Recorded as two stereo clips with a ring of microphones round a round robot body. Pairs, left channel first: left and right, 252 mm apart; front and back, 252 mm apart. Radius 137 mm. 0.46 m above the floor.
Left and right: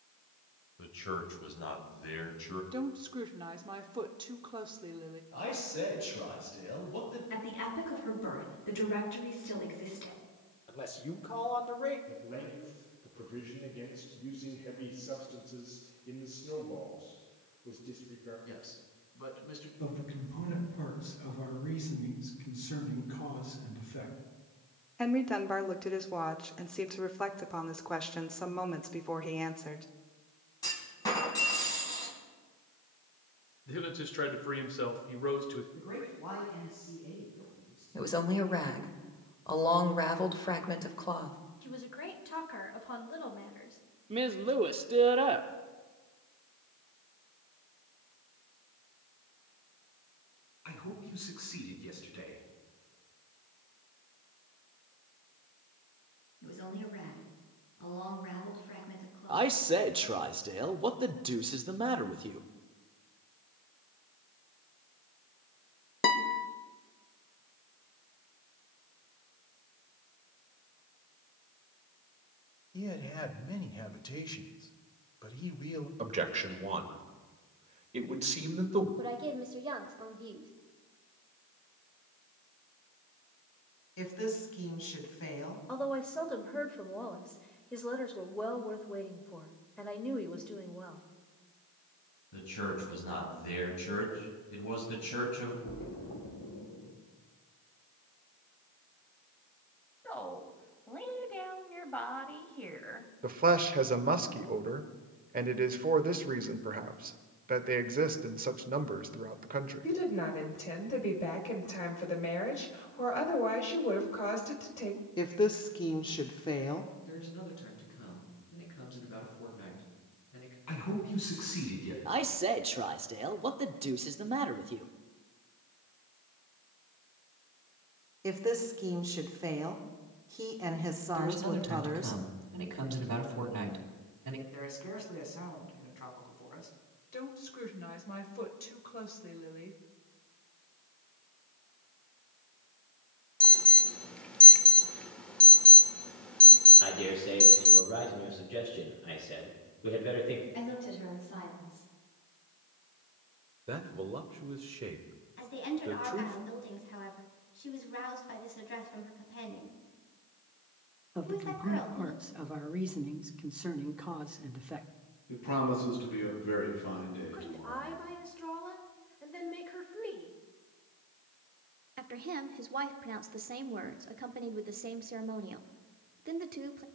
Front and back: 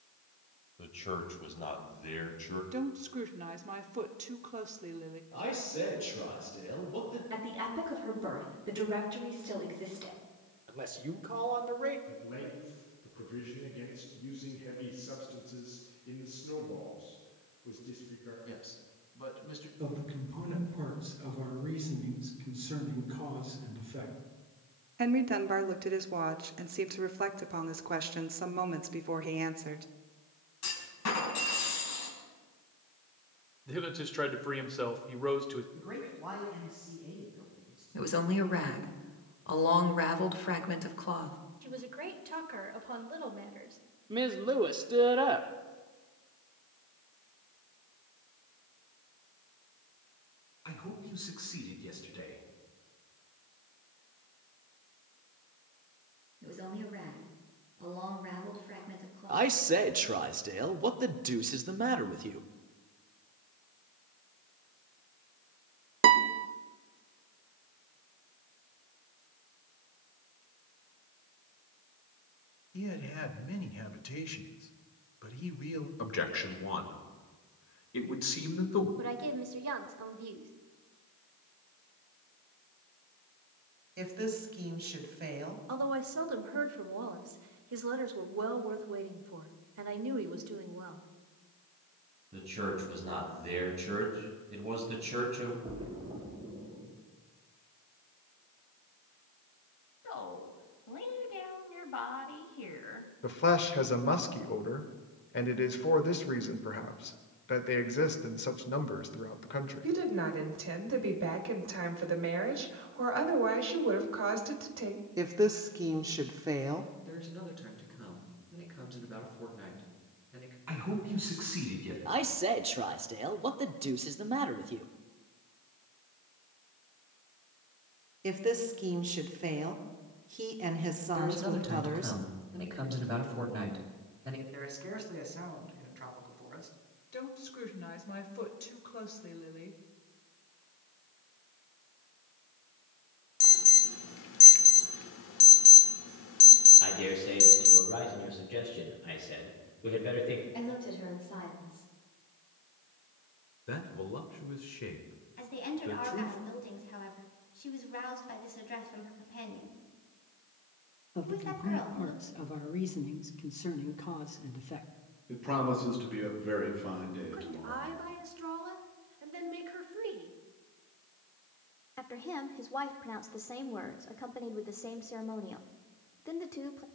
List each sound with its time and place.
0.8 s a man speaking: 60° left, 1.9 m
2.7 s a woman speaking: 145° right, 0.9 m
5.3 s a man speaking: 60° left, 8.5 m
7.3 s a woman speaking: 110° left, 7 m
10.7 s a man speaking: 145° left, 1.6 m
12.1 s a man speaking: 40° left, 5.5 m
18.4 s a man speaking: 65° left, 4 m
19.8 s a man speaking: 110° left, 6.5 m
25.0 s a woman speaking: 175° left, 0.9 m
30.6 s a clunk: 15° left, 4.5 m
33.7 s a man speaking: 90° left, 1.6 m
35.8 s a man speaking: 95° left, 4.5 m
37.9 s a woman speaking: 20° left, 1.7 m
41.6 s a woman speaking: 130° left, 2 m
44.1 s a woman speaking: 130° right, 0.8 m
50.6 s a man speaking: 75° left, 5.5 m
56.4 s a woman speaking: 120° left, 7 m
59.3 s a man speaking: 150° right, 0.8 m
66.0 s a guitar: 150° left, 0.9 m
72.7 s a man speaking: 20° left, 1.8 m
76.0 s a man speaking: 30° right, 2 m
79.0 s a woman speaking: 160° right, 1.4 m
84.0 s a woman speaking: 130° left, 3.5 m
85.7 s a woman speaking: 175° left, 1.5 m
92.3 s a man speaking: 115° left, 8.5 m
95.6 s a splash: 110° left, 5 m
100.0 s a woman speaking: 5° left, 2 m
103.2 s a man speaking: 40° right, 1.4 m
109.8 s a woman speaking: 150° left, 2.5 m
115.2 s a woman speaking: 125° left, 0.8 m
117.0 s a man speaking: 90° left, 7.5 m
120.7 s a man speaking: 100° left, 4.5 m
122.0 s a man speaking: 135° right, 0.8 m
128.2 s a woman speaking: 155° right, 1.2 m
131.1 s a man speaking: 105° right, 2.5 m
134.5 s a man speaking: 130° left, 3 m
137.1 s a woman speaking: 45° left, 2.5 m
143.4 s an alarm: 5° left, 0.9 m
146.8 s a man speaking: 55° left, 8.5 m
150.5 s a woman speaking: 70° left, 8.5 m
153.7 s a man speaking: 25° right, 1.4 m
155.4 s a woman speaking: 50° left, 3.5 m
161.2 s a man speaking: 10° right, 1.1 m
165.3 s a man speaking: 90° left, 8 m
167.3 s a woman speaking: 175° left, 1.9 m
172.0 s a woman speaking: 75° right, 1.0 m